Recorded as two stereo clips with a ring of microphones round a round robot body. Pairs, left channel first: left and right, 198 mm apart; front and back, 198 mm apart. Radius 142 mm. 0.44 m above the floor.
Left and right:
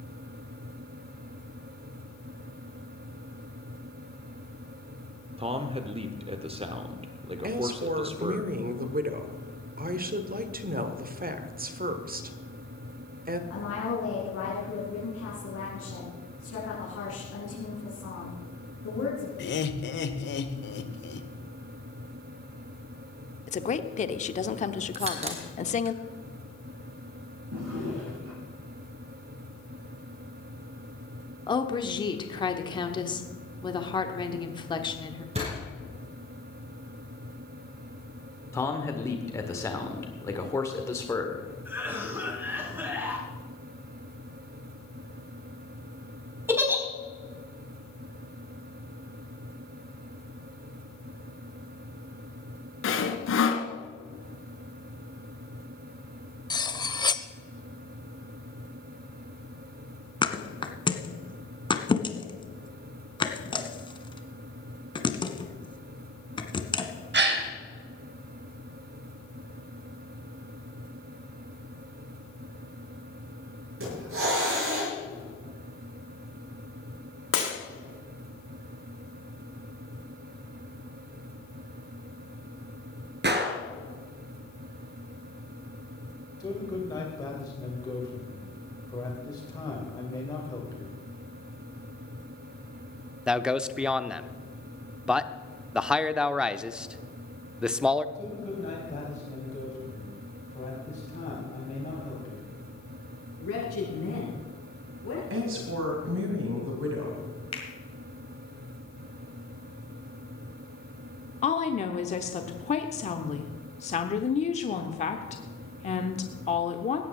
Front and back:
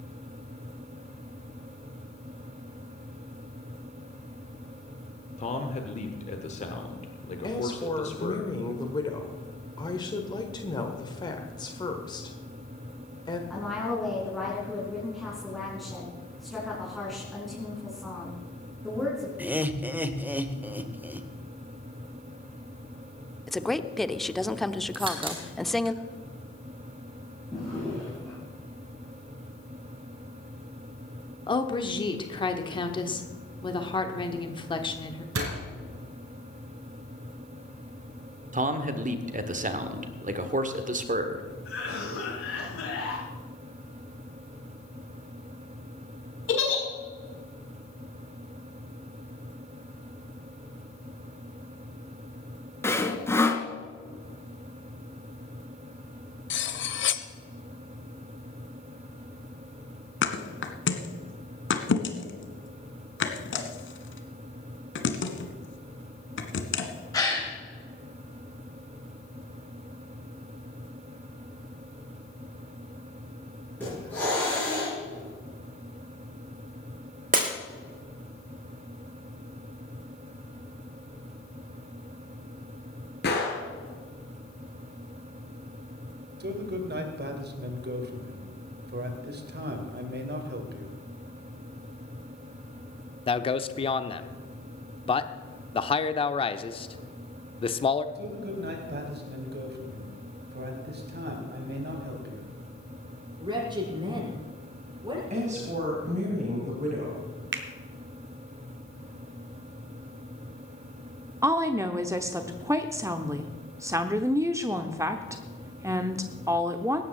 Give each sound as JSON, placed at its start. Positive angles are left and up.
{"t": 5.4, "sound": "a man speaking", "azimuth_deg": -40, "distance_m": 1.2}
{"t": 7.4, "sound": "a woman speaking", "azimuth_deg": -65, "distance_m": 1.5}
{"t": 13.5, "sound": "a woman speaking", "azimuth_deg": 90, "distance_m": 4.5}
{"t": 19.4, "sound": "laughter", "azimuth_deg": 100, "distance_m": 1.6}
{"t": 23.5, "sound": "a woman speaking", "azimuth_deg": 90, "distance_m": 0.9}
{"t": 24.9, "sound": "a crack", "azimuth_deg": -130, "distance_m": 1.7}
{"t": 27.5, "sound": "a drawer", "azimuth_deg": -90, "distance_m": 7.0}
{"t": 31.5, "sound": "a woman speaking", "azimuth_deg": 45, "distance_m": 1.4}
{"t": 35.4, "sound": "a door slam", "azimuth_deg": -160, "distance_m": 4.5}
{"t": 38.5, "sound": "a man speaking", "azimuth_deg": 160, "distance_m": 1.5}
{"t": 41.6, "sound": "a cough", "azimuth_deg": -10, "distance_m": 6.5}
{"t": 46.5, "sound": "a giggle", "azimuth_deg": -10, "distance_m": 4.0}
{"t": 52.8, "sound": "sawing", "azimuth_deg": 80, "distance_m": 1.9}
{"t": 56.5, "sound": "cutlery clinking", "azimuth_deg": 20, "distance_m": 1.1}
{"t": 60.2, "sound": "a thud", "azimuth_deg": 25, "distance_m": 1.7}
{"t": 67.1, "sound": "a gasp", "azimuth_deg": -75, "distance_m": 2.5}
{"t": 73.8, "sound": "a hiss", "azimuth_deg": -85, "distance_m": 7.0}
{"t": 77.3, "sound": "breaking glass", "azimuth_deg": 130, "distance_m": 3.5}
{"t": 83.2, "sound": "a gunshot", "azimuth_deg": -55, "distance_m": 2.5}
{"t": 86.4, "sound": "a man speaking", "azimuth_deg": 165, "distance_m": 2.5}
{"t": 93.3, "sound": "a man speaking", "azimuth_deg": -10, "distance_m": 0.7}
{"t": 98.2, "sound": "a man speaking", "azimuth_deg": 150, "distance_m": 3.5}
{"t": 103.4, "sound": "a man speaking", "azimuth_deg": 115, "distance_m": 7.0}
{"t": 105.3, "sound": "a woman speaking", "azimuth_deg": -115, "distance_m": 3.0}
{"t": 107.5, "sound": "a finger snap", "azimuth_deg": 160, "distance_m": 1.7}
{"t": 111.4, "sound": "a woman speaking", "azimuth_deg": 115, "distance_m": 0.9}